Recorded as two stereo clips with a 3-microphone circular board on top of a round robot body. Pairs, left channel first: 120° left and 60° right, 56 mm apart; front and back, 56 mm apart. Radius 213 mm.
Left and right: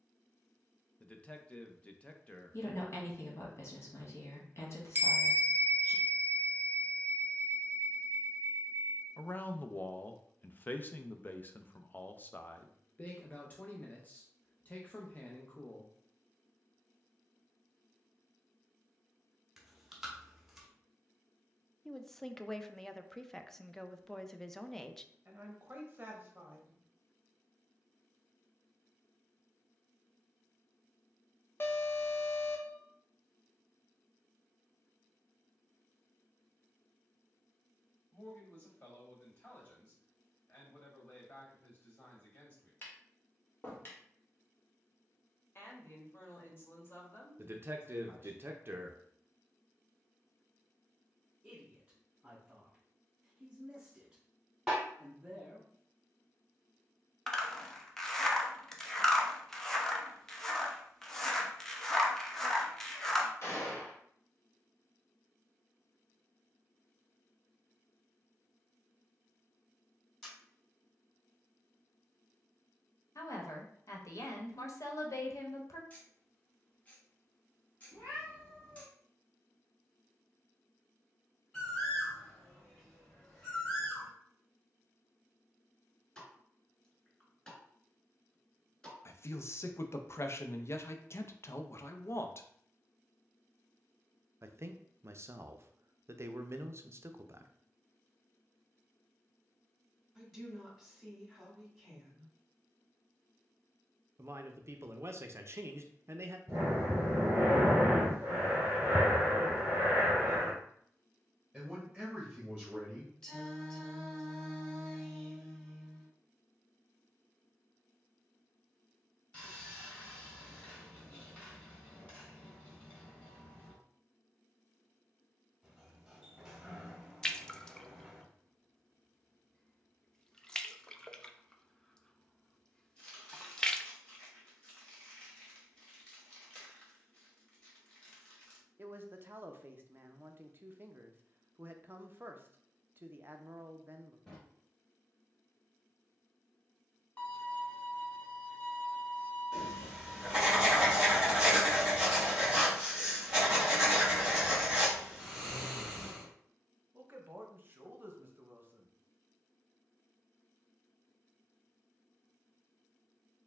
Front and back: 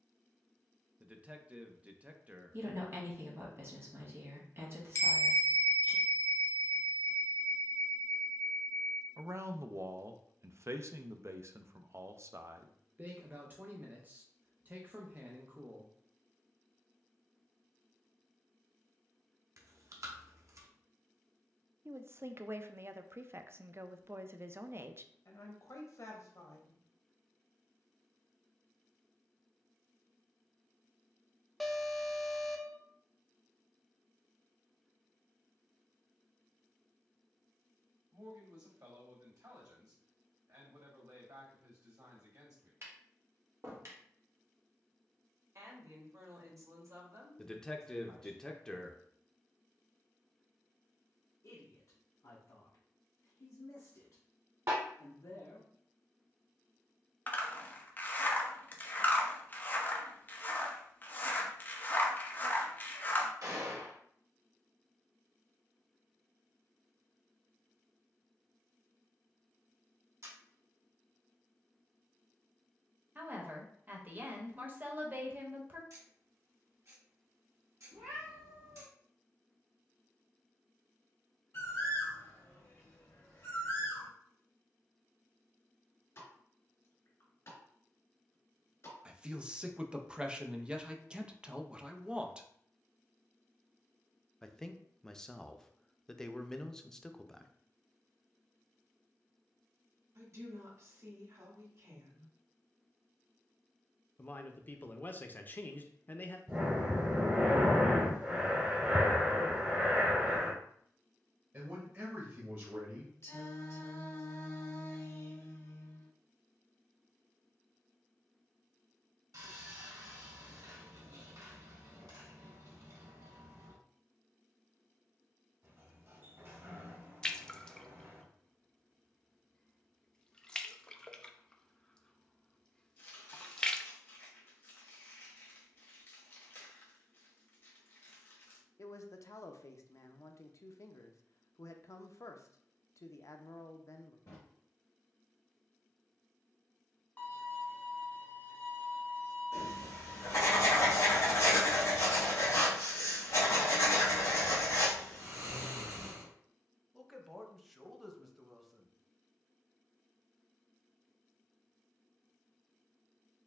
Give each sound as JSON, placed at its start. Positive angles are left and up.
{"t": 1.0, "sound": "a man speaking", "azimuth_deg": 155, "distance_m": 0.8}
{"t": 2.5, "sound": "a woman speaking", "azimuth_deg": 145, "distance_m": 1.6}
{"t": 5.0, "sound": "a bell", "azimuth_deg": -20, "distance_m": 0.9}
{"t": 9.2, "sound": "a man speaking", "azimuth_deg": 165, "distance_m": 0.6}
{"t": 13.0, "sound": "a man speaking", "azimuth_deg": 155, "distance_m": 0.9}
{"t": 19.6, "sound": "chewing", "azimuth_deg": -145, "distance_m": 0.6}
{"t": 21.9, "sound": "a woman speaking", "azimuth_deg": -160, "distance_m": 0.6}
{"t": 25.2, "sound": "a woman speaking", "azimuth_deg": -5, "distance_m": 1.4}
{"t": 31.6, "sound": "an alarm", "azimuth_deg": 90, "distance_m": 0.9}
{"t": 38.1, "sound": "a man speaking", "azimuth_deg": 175, "distance_m": 2.5}
{"t": 42.8, "sound": "tapping", "azimuth_deg": 165, "distance_m": 1.7}
{"t": 45.5, "sound": "a woman speaking", "azimuth_deg": 165, "distance_m": 1.8}
{"t": 47.4, "sound": "a man speaking", "azimuth_deg": -75, "distance_m": 0.7}
{"t": 51.4, "sound": "a man speaking", "azimuth_deg": 15, "distance_m": 1.1}
{"t": 54.7, "sound": "a snare drum", "azimuth_deg": -145, "distance_m": 0.9}
{"t": 57.3, "sound": "a zipper", "azimuth_deg": 45, "distance_m": 1.0}
{"t": 63.4, "sound": "a gunshot", "azimuth_deg": 160, "distance_m": 1.5}
{"t": 70.2, "sound": "a camera shutter", "azimuth_deg": -155, "distance_m": 2.0}
{"t": 73.2, "sound": "a woman speaking", "azimuth_deg": 125, "distance_m": 1.1}
{"t": 75.9, "sound": "ticking", "azimuth_deg": 180, "distance_m": 1.8}
{"t": 77.9, "sound": "a cat meowing", "azimuth_deg": -175, "distance_m": 0.5}
{"t": 81.5, "sound": "a bird", "azimuth_deg": 45, "distance_m": 1.4}
{"t": 86.2, "sound": "a pop", "azimuth_deg": 45, "distance_m": 2.5}
{"t": 89.0, "sound": "a man speaking", "azimuth_deg": 110, "distance_m": 0.7}
{"t": 94.4, "sound": "a man speaking", "azimuth_deg": -80, "distance_m": 0.6}
{"t": 100.2, "sound": "a woman speaking", "azimuth_deg": -150, "distance_m": 2.0}
{"t": 104.2, "sound": "a man speaking", "azimuth_deg": -45, "distance_m": 0.7}
{"t": 106.5, "sound": "breathing", "azimuth_deg": -120, "distance_m": 0.8}
{"t": 111.5, "sound": "a man speaking", "azimuth_deg": -150, "distance_m": 1.5}
{"t": 113.2, "sound": "singing", "azimuth_deg": 40, "distance_m": 2.5}
{"t": 119.3, "sound": "sawing", "azimuth_deg": -170, "distance_m": 2.0}
{"t": 125.6, "sound": "a sliding door", "azimuth_deg": -140, "distance_m": 1.4}
{"t": 127.2, "sound": "a splash", "azimuth_deg": 60, "distance_m": 0.7}
{"t": 133.0, "sound": "chopping", "azimuth_deg": 50, "distance_m": 1.6}
{"t": 138.8, "sound": "a man speaking", "azimuth_deg": -15, "distance_m": 0.7}
{"t": 144.3, "sound": "a drawer", "azimuth_deg": 45, "distance_m": 0.6}
{"t": 147.2, "sound": "a violin", "azimuth_deg": 60, "distance_m": 1.1}
{"t": 149.5, "sound": "writing", "azimuth_deg": 15, "distance_m": 2.0}
{"t": 155.2, "sound": "snoring", "azimuth_deg": -145, "distance_m": 2.5}
{"t": 156.9, "sound": "a man speaking", "azimuth_deg": -90, "distance_m": 1.0}